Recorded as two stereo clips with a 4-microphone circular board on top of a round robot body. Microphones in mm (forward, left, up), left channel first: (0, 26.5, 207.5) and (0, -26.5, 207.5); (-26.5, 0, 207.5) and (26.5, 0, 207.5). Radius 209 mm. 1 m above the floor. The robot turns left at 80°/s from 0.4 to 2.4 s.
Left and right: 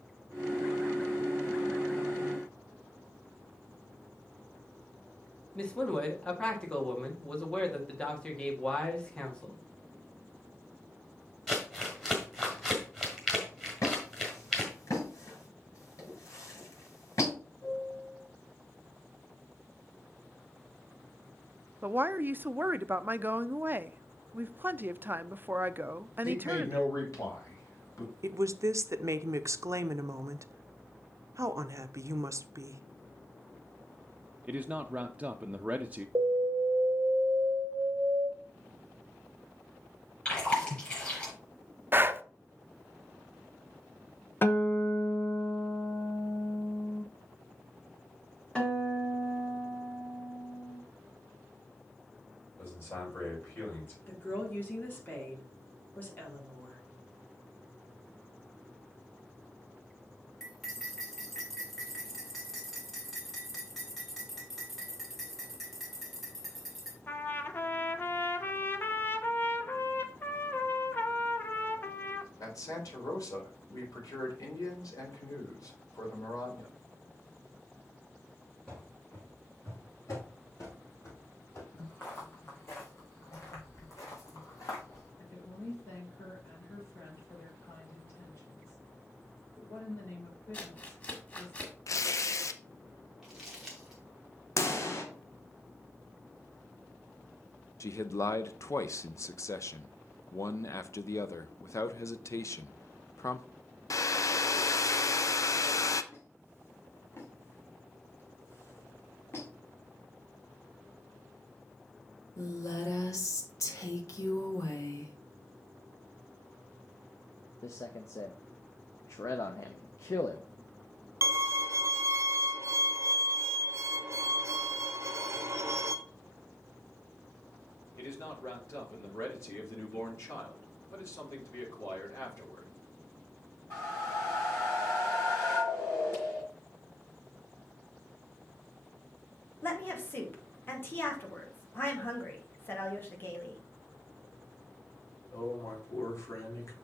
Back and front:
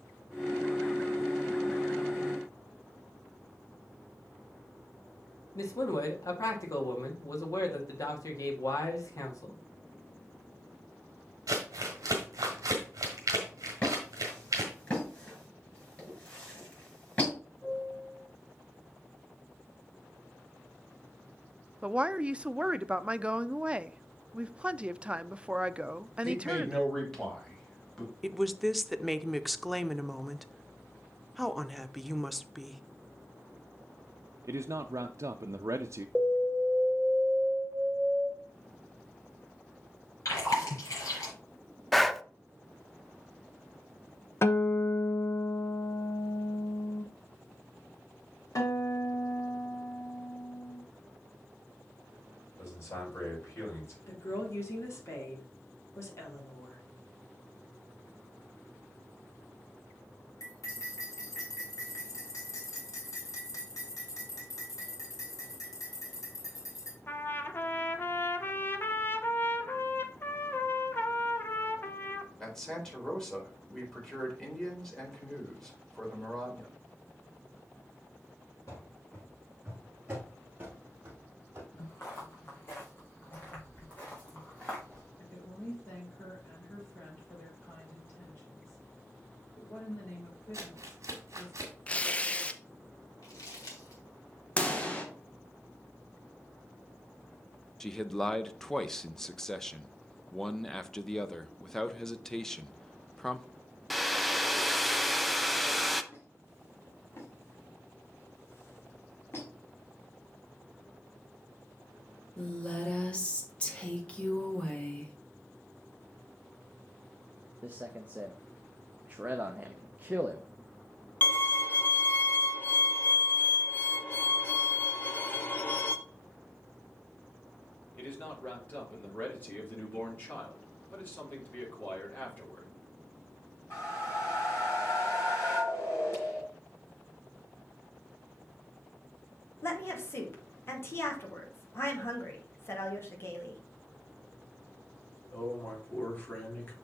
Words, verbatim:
Miss Winwood, a practical woman, was aware that the doctor gave wise counsel. But why are you so worried about my going away? We've plenty of time before I go, and he made no reply. It was this that made him exclaim in a moment, "How unhappy you must be." It is not wrapped up in the heredity. Doesn't sound very appealing to me. The girl using the spade was Eleanor. At Santa Rosa, we procured Indians and canoes for the Maragna. I can only thank her and her friend for their kind intentions. But what in the name of goodness is it? She had lied twice in succession, one after the other, without hesitation, prompt. Let us take you away. The second said, tread on him, kill him. It is not wrapped up in the heredity of the newborn child, but is something to be acquired afterward. Let me have soup, and tea afterwards. I am hungry, said Alyosha gaily. Oh, my poor friend,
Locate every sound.
5.5 s a man speaking: 160° left, 1.9 m
11.5 s crumpling: 5° left, 1.1 m
13.8 s a squeak: 115° left, 5.5 m
17.6 s a piano: 115° left, 4.5 m
21.8 s a woman speaking: 60° right, 0.6 m
26.2 s a man speaking: 95° left, 3.5 m
28.2 s a woman speaking: 90° right, 0.8 m
34.4 s a man speaking: 25° right, 0.5 m
36.1 s an alarm: 100° right, 0.9 m
40.2 s chewing: 155° left, 4.5 m
41.9 s breathing: 95° right, 0.8 m
44.4 s a guitar: 140° left, 1.1 m
48.5 s a guitar: 165° left, 1.4 m
52.6 s a man speaking: 140° left, 5 m
54.1 s a woman speaking: 145° left, 3 m
60.4 s cutlery clinking: straight behind, 1.7 m
67.1 s a trumpet: 135° left, 1.1 m
72.4 s a man speaking: 100° left, 3 m
78.7 s running footsteps: 170° left, 1.1 m; by 81.6 s 50° left, 2.5 m
81.7 s footsteps: 140° left, 3.5 m; by 85.1 s 100° left, 3 m
85.2 s a woman speaking: 135° left, 5 m
90.5 s crumpling: 30° left, 2.0 m
91.9 s tearing paper: 110° left, 0.6 m
93.2 s crumpling: 175° right, 0.9 m
94.6 s a pop: 115° left, 1.8 m
97.8 s a man speaking: 95° left, 0.8 m
103.9 s a hair dryer: 90° left, 0.7 m
106.1 s a squeak: 135° left, 1.8 m
112.4 s a woman speaking: 110° left, 2.5 m
117.6 s a man speaking: 60° left, 0.6 m
121.2 s a violin: 125° right, 0.6 m
127.9 s a man speaking: 120° left, 3.5 m
133.7 s a whoosh: 135° left, 5 m
139.6 s a woman speaking: 140° left, 2.5 m
145.3 s a man speaking: 120° left, 2.5 m